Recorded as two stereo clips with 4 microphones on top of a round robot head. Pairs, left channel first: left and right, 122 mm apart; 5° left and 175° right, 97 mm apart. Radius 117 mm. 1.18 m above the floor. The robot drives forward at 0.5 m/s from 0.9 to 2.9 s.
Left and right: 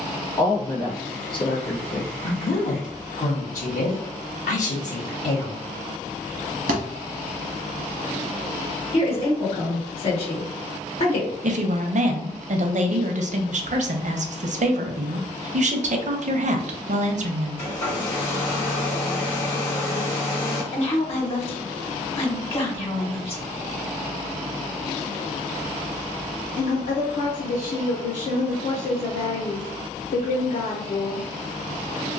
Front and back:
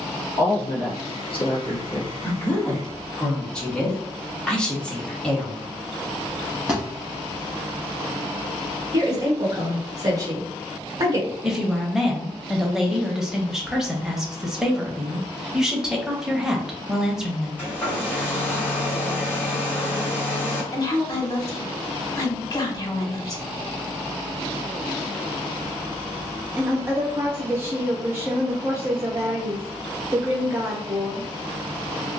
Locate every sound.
0.4 s a woman speaking: 35° left, 1.5 m; by 2.1 s 55° left, 1.0 m
2.2 s a woman speaking: 70° left, 1.2 m; by 5.6 s 90° left, 1.2 m
6.7 s a thud: 90° right, 0.7 m
8.9 s a woman speaking: 135° left, 1.3 m
11.4 s a woman speaking: 90° right, 0.6 m
17.6 s a hair dryer: 80° left, 1.6 m
20.7 s a woman speaking: 55° left, 1.6 m
26.6 s a woman speaking: 120° left, 0.5 m